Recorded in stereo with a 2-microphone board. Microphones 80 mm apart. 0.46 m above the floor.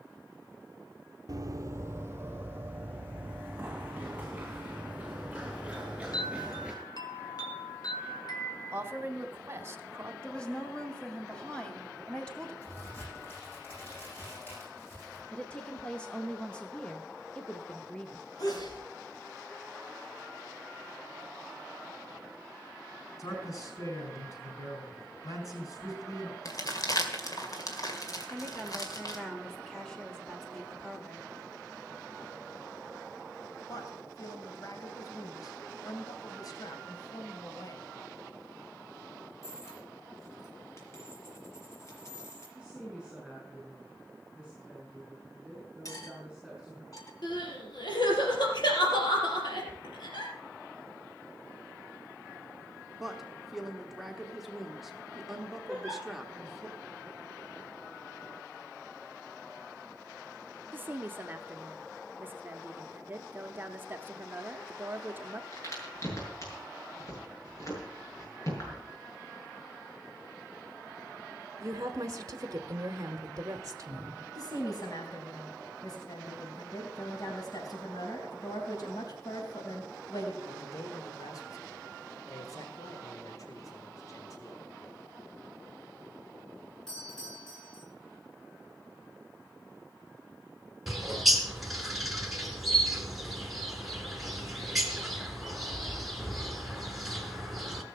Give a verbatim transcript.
Offering request, but there was no room for him behind, and I told him. Had it taken place only once a year, it would have been grievous. Tarkus stared into the barrel, glancing swiftly up. Henry Dunbar turned around as the cashier was about to leave the program. But, feeling the drag of his wings, unbuckled the strap and flung him away. You see me so happy. This Edward goes down the steps of her. But, feeling the drag of his wings, he unbuckled the strap and flipped. To see me some afternoon, Missus Van Degen ended, going down the steps of her motor, the door of which a much... You have my certificate in your hand with the rest to me. To see me some afternoon, Missus Van Degen ended, going down the steps of her motor, the door of which a much furred footman waited for the day when the class was done. Exactly.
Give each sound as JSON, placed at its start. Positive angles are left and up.
{"t": 1.3, "sound": "running footsteps", "side_deg": -50, "distance_m": 0.7}
{"t": 5.7, "sound": "a chime", "side_deg": 60, "distance_m": 1.5}
{"t": 8.7, "sound": "a woman speaking", "side_deg": -25, "distance_m": 1.5}
{"t": 10.2, "sound": "a woman speaking", "side_deg": 15, "distance_m": 2.0}
{"t": 12.6, "sound": "a crack", "side_deg": 25, "distance_m": 9.5}
{"t": 15.3, "sound": "a woman speaking", "side_deg": 15, "distance_m": 0.8}
{"t": 18.4, "sound": "a sneeze", "side_deg": 55, "distance_m": 3.5}
{"t": 23.2, "sound": "a man speaking", "side_deg": 45, "distance_m": 4.5}
{"t": 26.4, "sound": "crumpling", "side_deg": 50, "distance_m": 2.0}
{"t": 28.3, "sound": "a woman speaking", "side_deg": 10, "distance_m": 1.7}
{"t": 33.7, "sound": "a woman speaking", "side_deg": 50, "distance_m": 2.0}
{"t": 39.4, "sound": "a dropped coin", "side_deg": 35, "distance_m": 5.5}
{"t": 42.5, "sound": "a woman speaking", "side_deg": -5, "distance_m": 7.5}
{"t": 45.9, "sound": "cutlery clinking", "side_deg": 45, "distance_m": 3.0}
{"t": 47.2, "sound": "crying", "side_deg": 70, "distance_m": 3.5}
{"t": 53.0, "sound": "a woman speaking", "side_deg": 0, "distance_m": 1.2}
{"t": 55.7, "sound": "a giggle", "side_deg": 10, "distance_m": 6.5}
{"t": 60.7, "sound": "a woman speaking", "side_deg": -25, "distance_m": 0.8}
{"t": 65.5, "sound": "a crack", "side_deg": 40, "distance_m": 6.5}
{"t": 71.6, "sound": "a woman speaking", "side_deg": -40, "distance_m": 0.9}
{"t": 74.3, "sound": "a woman speaking", "side_deg": 55, "distance_m": 4.0}
{"t": 80.5, "sound": "a man speaking", "side_deg": 45, "distance_m": 1.9}
{"t": 86.9, "sound": "a doorbell", "side_deg": 5, "distance_m": 8.5}
{"t": 90.9, "sound": "a bird", "side_deg": 0, "distance_m": 1.7}